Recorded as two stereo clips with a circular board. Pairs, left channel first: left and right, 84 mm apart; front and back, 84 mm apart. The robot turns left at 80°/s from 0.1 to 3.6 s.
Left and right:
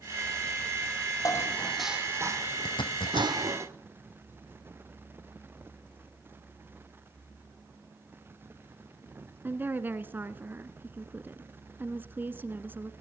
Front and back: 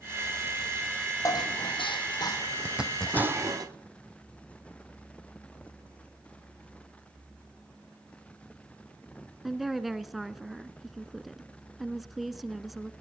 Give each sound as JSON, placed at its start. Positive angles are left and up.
{"t": 1.2, "sound": "dishes clattering", "azimuth_deg": 45, "distance_m": 4.0}
{"t": 2.6, "sound": "a zipper", "azimuth_deg": 110, "distance_m": 3.0}
{"t": 9.4, "sound": "a woman speaking", "azimuth_deg": -95, "distance_m": 1.4}